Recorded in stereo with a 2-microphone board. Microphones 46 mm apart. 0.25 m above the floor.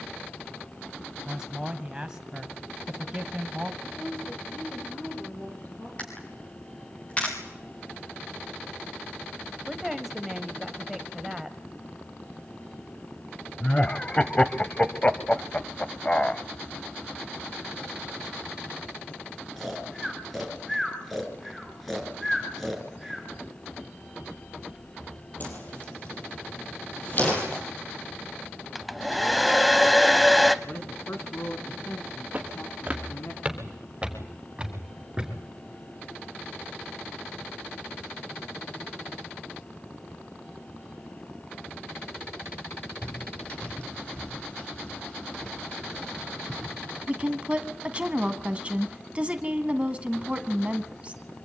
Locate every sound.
1.2 s a man speaking: 15° right (ahead or behind), 1.2 m
3.8 s a woman speaking: 35° left (ahead or behind), 8.5 m
6.0 s a camera shutter: 30° left (ahead or behind), 5.5 m
9.7 s a woman speaking: 5° right (ahead or behind), 1.0 m
13.6 s laughter: 25° left (ahead or behind), 1.0 m
19.6 s snoring: centre (ahead or behind), 4.5 m
25.4 s a whoosh: 40° left (ahead or behind), 7.5 m
28.8 s a hair dryer: centre (ahead or behind), 0.7 m
30.6 s a man speaking: 55° left (ahead or behind), 2.5 m
32.3 s footsteps: 30° right (ahead or behind), 3.5 m; by 35.3 s 20° right (ahead or behind), 7.5 m
43.0 s footsteps: 25° left (ahead or behind), 7.5 m; by 46.7 s 5° left (ahead or behind), 7 m
47.1 s a woman speaking: 25° right (ahead or behind), 1.7 m